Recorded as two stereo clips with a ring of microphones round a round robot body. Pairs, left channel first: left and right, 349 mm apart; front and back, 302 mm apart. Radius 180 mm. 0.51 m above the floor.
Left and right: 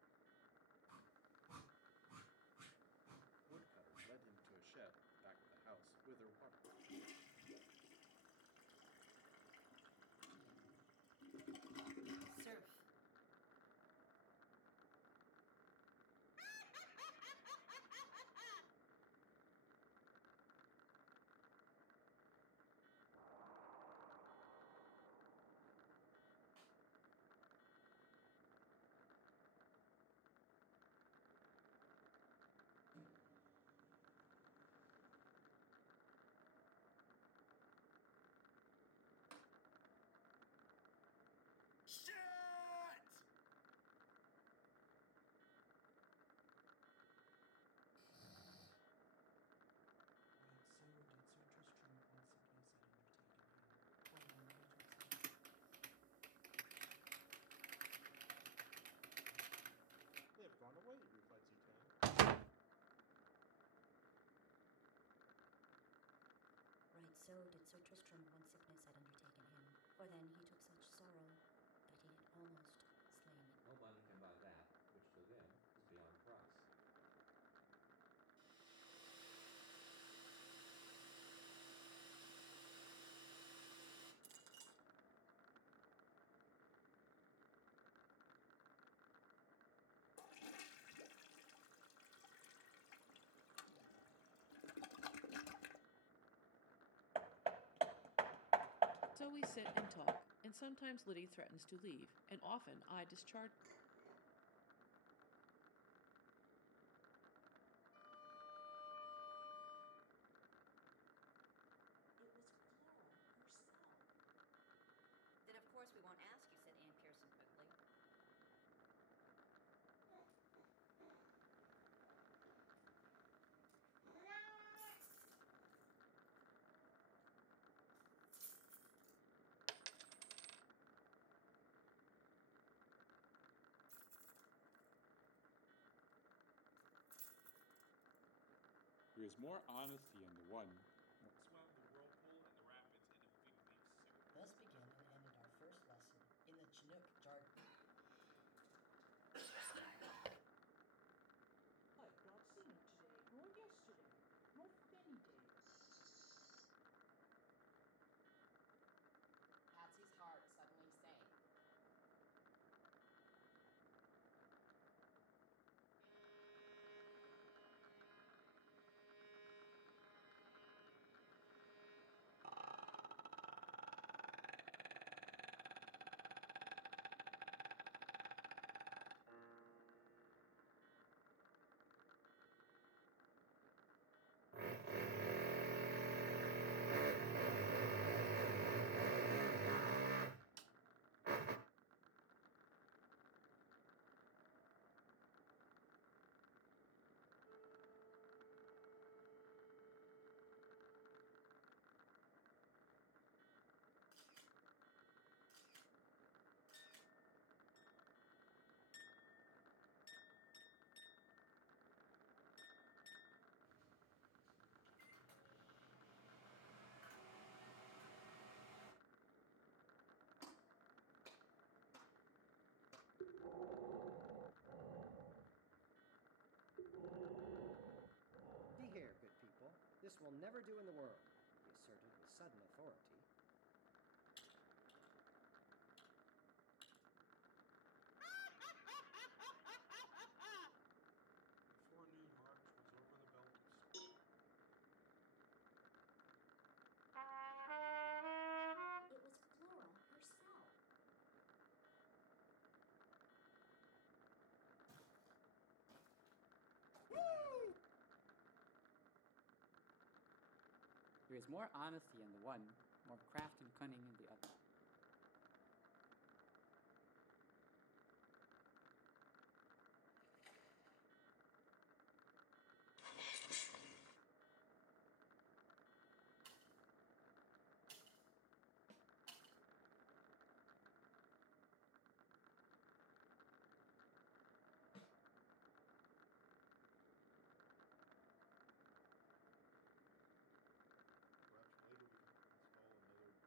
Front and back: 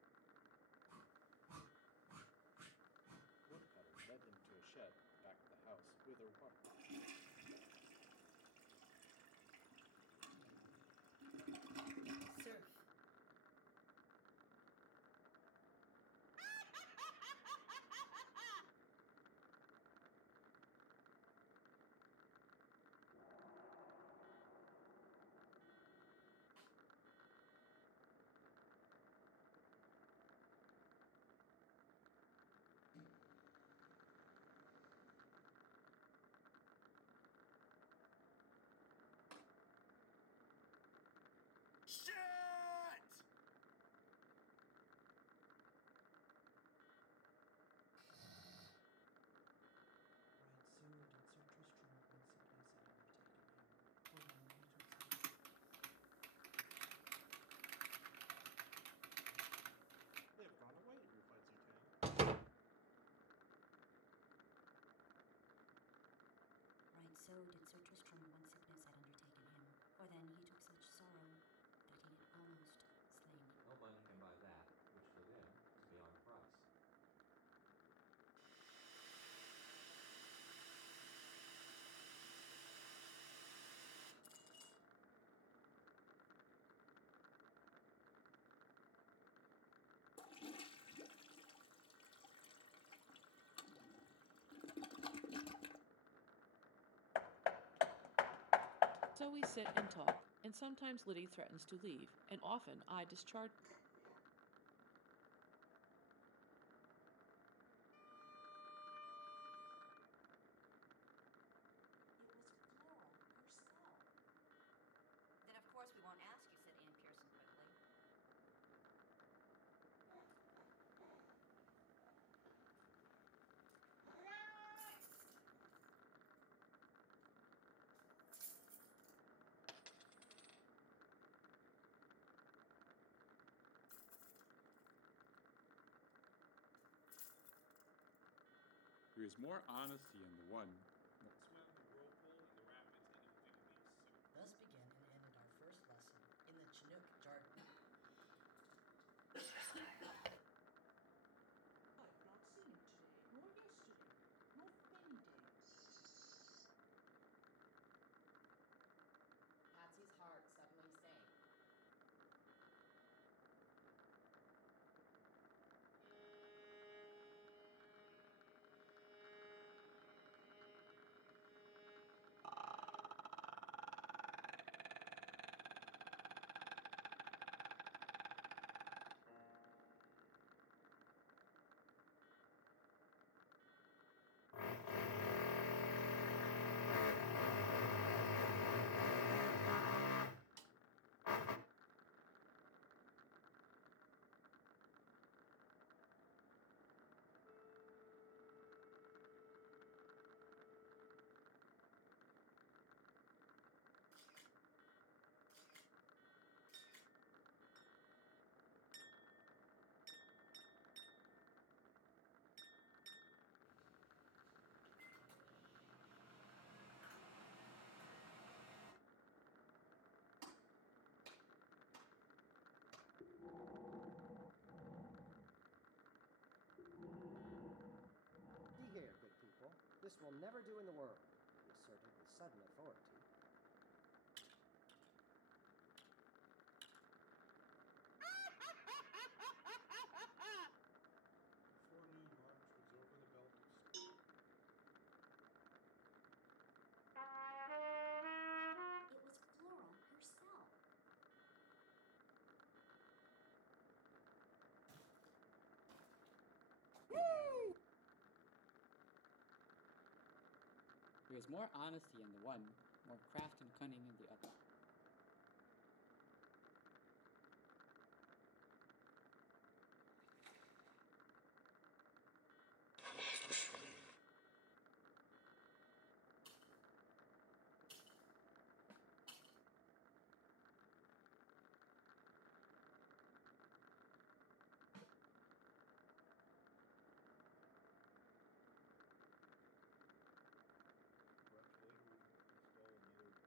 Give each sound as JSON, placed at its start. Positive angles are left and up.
{"t": 0.9, "sound": "a whoosh", "azimuth_deg": -135, "distance_m": 6.0}
{"t": 3.5, "sound": "a man speaking", "azimuth_deg": -55, "distance_m": 1.4}
{"t": 6.6, "sound": "a toilet flushing", "azimuth_deg": 145, "distance_m": 2.5}
{"t": 12.3, "sound": "a woman speaking", "azimuth_deg": -110, "distance_m": 5.0}
{"t": 16.4, "sound": "laughter", "azimuth_deg": 150, "distance_m": 3.0}
{"t": 23.1, "sound": "an explosion", "azimuth_deg": -65, "distance_m": 1.3}
{"t": 26.6, "sound": "a snare drum", "azimuth_deg": -130, "distance_m": 9.0}
{"t": 32.9, "sound": "a microwave", "azimuth_deg": -10, "distance_m": 1.0}
{"t": 39.3, "sound": "tapping", "azimuth_deg": -130, "distance_m": 5.5}
{"t": 41.9, "sound": "a shout", "azimuth_deg": 40, "distance_m": 1.1}
{"t": 48.0, "sound": "snoring", "azimuth_deg": 165, "distance_m": 6.0}
{"t": 50.4, "sound": "a woman speaking", "azimuth_deg": -125, "distance_m": 3.5}
{"t": 54.0, "sound": "typing on a keyboard", "azimuth_deg": -155, "distance_m": 0.8}
{"t": 60.4, "sound": "a man speaking", "azimuth_deg": -165, "distance_m": 1.9}
{"t": 62.0, "sound": "a door slam", "azimuth_deg": -110, "distance_m": 0.7}
{"t": 66.9, "sound": "a woman speaking", "azimuth_deg": 0, "distance_m": 2.5}
{"t": 73.7, "sound": "a man speaking", "azimuth_deg": -155, "distance_m": 3.0}
{"t": 78.4, "sound": "a hair dryer", "azimuth_deg": -170, "distance_m": 3.0}
{"t": 84.2, "sound": "a clink", "azimuth_deg": -75, "distance_m": 3.0}
{"t": 90.2, "sound": "a toilet flushing", "azimuth_deg": 75, "distance_m": 0.6}
{"t": 97.2, "sound": "hammering", "azimuth_deg": -15, "distance_m": 0.8}
{"t": 99.2, "sound": "a woman speaking", "azimuth_deg": 130, "distance_m": 0.7}
{"t": 103.6, "sound": "dishes clattering", "azimuth_deg": -130, "distance_m": 7.0}
{"t": 107.9, "sound": "a violin", "azimuth_deg": 15, "distance_m": 1.2}
{"t": 112.2, "sound": "a woman speaking", "azimuth_deg": -145, "distance_m": 4.5}
{"t": 115.4, "sound": "a woman speaking", "azimuth_deg": -150, "distance_m": 2.5}
{"t": 120.1, "sound": "a cat meowing", "azimuth_deg": -150, "distance_m": 7.5}
{"t": 124.8, "sound": "keys jangling", "azimuth_deg": -160, "distance_m": 5.5}
{"t": 129.7, "sound": "a dropped coin", "azimuth_deg": -95, "distance_m": 0.7}
{"t": 133.9, "sound": "keys jangling", "azimuth_deg": -30, "distance_m": 2.5}
{"t": 139.2, "sound": "a man speaking", "azimuth_deg": 25, "distance_m": 0.9}
{"t": 141.4, "sound": "a man speaking", "azimuth_deg": -55, "distance_m": 3.0}
{"t": 144.3, "sound": "a man speaking", "azimuth_deg": 160, "distance_m": 3.5}
{"t": 147.6, "sound": "a cough", "azimuth_deg": -105, "distance_m": 5.5}
{"t": 149.4, "sound": "whispering", "azimuth_deg": -165, "distance_m": 3.5}
{"t": 152.0, "sound": "a woman speaking", "azimuth_deg": 175, "distance_m": 2.0}
{"t": 155.6, "sound": "a rattle", "azimuth_deg": -165, "distance_m": 4.5}
{"t": 159.7, "sound": "a woman speaking", "azimuth_deg": -70, "distance_m": 3.5}
{"t": 166.0, "sound": "a violin", "azimuth_deg": -100, "distance_m": 6.5}
{"t": 172.4, "sound": "a rattle", "azimuth_deg": -150, "distance_m": 1.6}
{"t": 179.3, "sound": "a piano", "azimuth_deg": -90, "distance_m": 8.0}
{"t": 184.5, "sound": "a drill", "azimuth_deg": -25, "distance_m": 1.5}
{"t": 190.6, "sound": "a snare drum", "azimuth_deg": -140, "distance_m": 0.6}
{"t": 197.4, "sound": "a flute", "azimuth_deg": -90, "distance_m": 2.5}
{"t": 204.1, "sound": "a camera shutter", "azimuth_deg": -115, "distance_m": 8.5}
{"t": 206.7, "sound": "a clink", "azimuth_deg": 165, "distance_m": 6.5}
{"t": 213.7, "sound": "a microwave", "azimuth_deg": -130, "distance_m": 9.0}
{"t": 220.4, "sound": "a clap", "azimuth_deg": -175, "distance_m": 8.0}
{"t": 223.2, "sound": "breathing", "azimuth_deg": -85, "distance_m": 0.7}
{"t": 228.8, "sound": "a man speaking", "azimuth_deg": -120, "distance_m": 0.8}
{"t": 234.4, "sound": "typing on a keyboard", "azimuth_deg": 165, "distance_m": 4.0}
{"t": 238.2, "sound": "laughter", "azimuth_deg": 135, "distance_m": 1.3}
{"t": 241.7, "sound": "a man speaking", "azimuth_deg": -65, "distance_m": 3.0}
{"t": 243.9, "sound": "a cowbell", "azimuth_deg": 175, "distance_m": 5.0}
{"t": 247.2, "sound": "a trumpet", "azimuth_deg": -115, "distance_m": 2.5}
{"t": 249.1, "sound": "a woman speaking", "azimuth_deg": 150, "distance_m": 3.0}
{"t": 254.9, "sound": "footsteps", "azimuth_deg": -170, "distance_m": 6.5}
{"t": 257.1, "sound": "a shout", "azimuth_deg": 130, "distance_m": 1.1}
{"t": 261.3, "sound": "a man speaking", "azimuth_deg": -15, "distance_m": 0.9}
{"t": 263.4, "sound": "an explosion", "azimuth_deg": -70, "distance_m": 1.4}
{"t": 270.1, "sound": "a splash", "azimuth_deg": 155, "distance_m": 4.5}
{"t": 273.0, "sound": "a sneeze", "azimuth_deg": 95, "distance_m": 1.1}
{"t": 276.4, "sound": "a pop", "azimuth_deg": -105, "distance_m": 5.0}
{"t": 278.9, "sound": "a snare drum", "azimuth_deg": -105, "distance_m": 1.1}
{"t": 284.9, "sound": "a snare drum", "azimuth_deg": 165, "distance_m": 6.0}
{"t": 291.5, "sound": "a man speaking", "azimuth_deg": -75, "distance_m": 2.5}